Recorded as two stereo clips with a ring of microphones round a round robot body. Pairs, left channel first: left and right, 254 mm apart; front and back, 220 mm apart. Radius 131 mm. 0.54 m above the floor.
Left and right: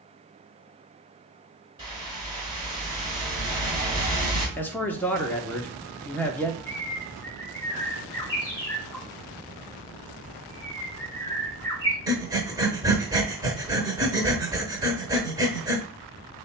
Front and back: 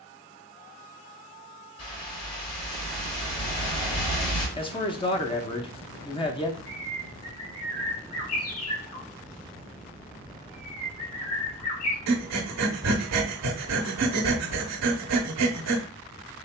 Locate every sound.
1.8 s a whoosh: 15° right, 2.5 m
4.6 s a man speaking: 20° left, 0.7 m
6.7 s a bird: 15° left, 2.5 m
12.1 s breathing: 165° right, 0.9 m